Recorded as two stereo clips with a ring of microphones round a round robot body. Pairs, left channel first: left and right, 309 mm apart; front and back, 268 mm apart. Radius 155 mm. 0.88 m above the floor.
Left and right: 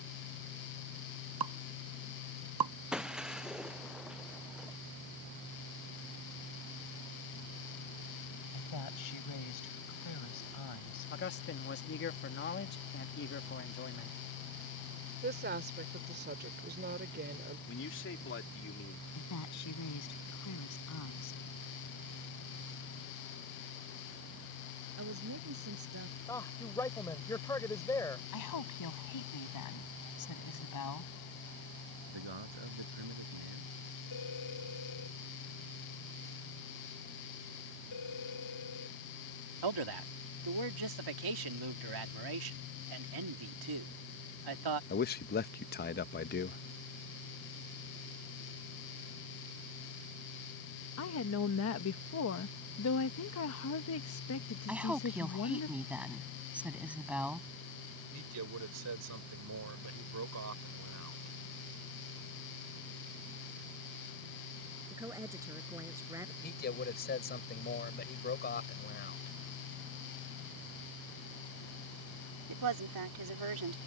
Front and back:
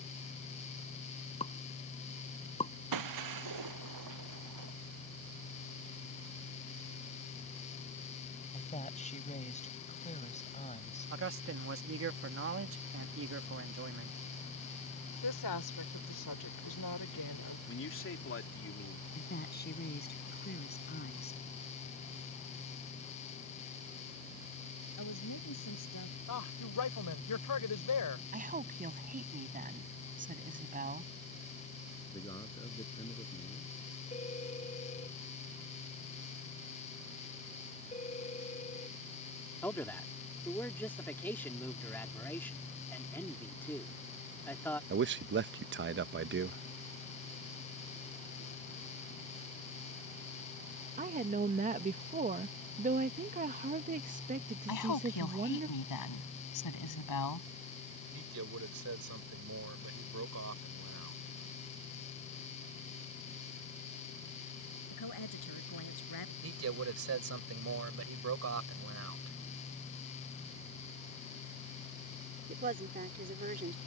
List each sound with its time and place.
1.4 s a pop: 75° right
2.9 s breaking glass: straight behind
8.5 s a woman speaking: 65° left
11.1 s a man speaking: 145° left
15.2 s a woman speaking: 30° right
17.7 s a man speaking: 40° left
19.1 s a woman speaking: 55° left
25.0 s a woman speaking: 45° right
26.3 s a man speaking: 10° left
28.3 s a woman speaking: 120° left
32.1 s a man speaking: 80° right
34.1 s a phone ringing: 65° left
39.6 s a man speaking: 85° right
44.9 s a man speaking: 145° left
51.0 s a woman speaking: 125° left
54.7 s a woman speaking: 5° right
58.1 s a man speaking: 130° right
64.9 s a woman speaking: 10° right
66.4 s a man speaking: 150° left
72.5 s a woman speaking: 115° right